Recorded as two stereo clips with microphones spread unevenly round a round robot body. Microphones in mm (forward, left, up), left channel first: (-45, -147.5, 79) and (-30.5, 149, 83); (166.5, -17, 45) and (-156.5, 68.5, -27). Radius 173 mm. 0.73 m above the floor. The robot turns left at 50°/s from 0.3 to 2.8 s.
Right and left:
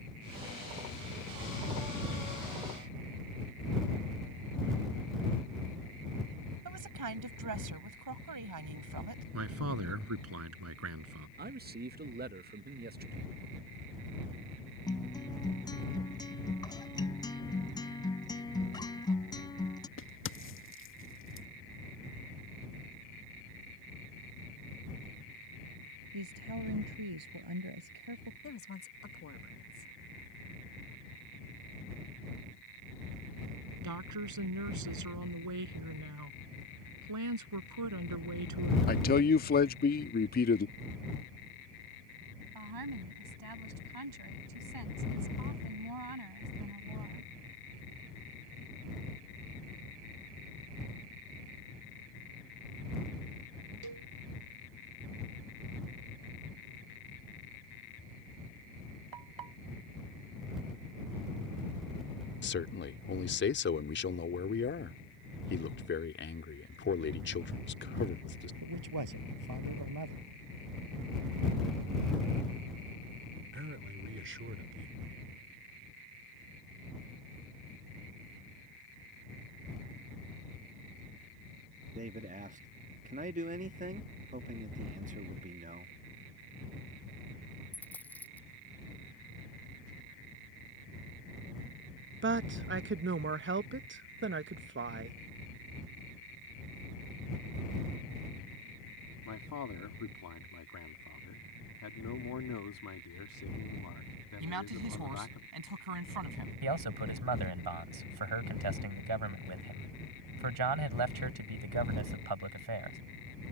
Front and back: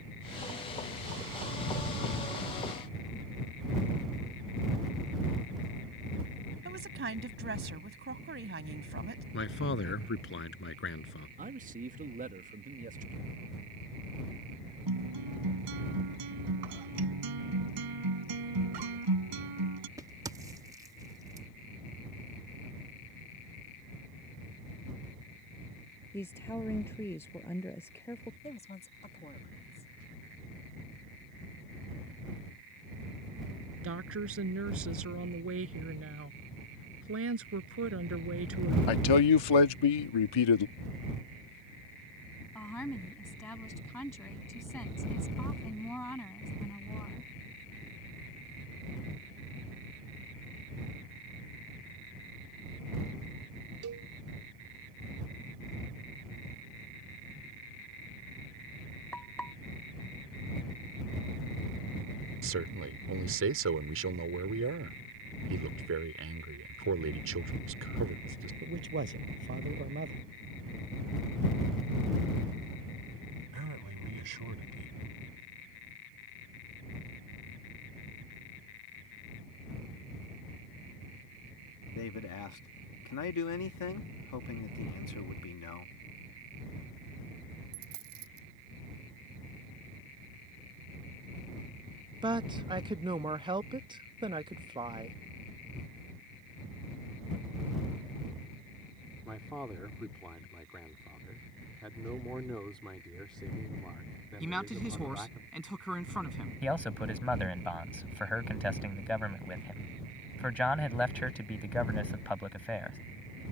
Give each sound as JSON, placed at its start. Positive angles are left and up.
{"t": 6.7, "sound": "a woman speaking", "azimuth_deg": 105}
{"t": 9.3, "sound": "a man speaking", "azimuth_deg": 40}
{"t": 11.4, "sound": "a man speaking", "azimuth_deg": 130}
{"t": 14.9, "sound": "a guitar", "azimuth_deg": -170}
{"t": 20.0, "sound": "a crack", "azimuth_deg": -125}
{"t": 26.1, "sound": "a woman speaking", "azimuth_deg": 70}
{"t": 28.4, "sound": "a woman speaking", "azimuth_deg": -95}
{"t": 33.8, "sound": "a woman speaking", "azimuth_deg": 115}
{"t": 38.9, "sound": "a man speaking", "azimuth_deg": -35}
{"t": 42.5, "sound": "a woman speaking", "azimuth_deg": 70}
{"t": 53.8, "sound": "a cowbell", "azimuth_deg": 115}
{"t": 59.1, "sound": "frying", "azimuth_deg": 70}
{"t": 62.4, "sound": "a man speaking", "azimuth_deg": -145}
{"t": 68.6, "sound": "a man speaking", "azimuth_deg": 110}
{"t": 73.5, "sound": "a man speaking", "azimuth_deg": 140}
{"t": 82.0, "sound": "a man speaking", "azimuth_deg": 25}
{"t": 87.7, "sound": "a dropped coin", "azimuth_deg": -175}
{"t": 92.2, "sound": "a woman speaking", "azimuth_deg": 115}
{"t": 99.2, "sound": "a man speaking", "azimuth_deg": -110}
{"t": 104.4, "sound": "a man speaking", "azimuth_deg": 75}
{"t": 106.6, "sound": "a man speaking", "azimuth_deg": 75}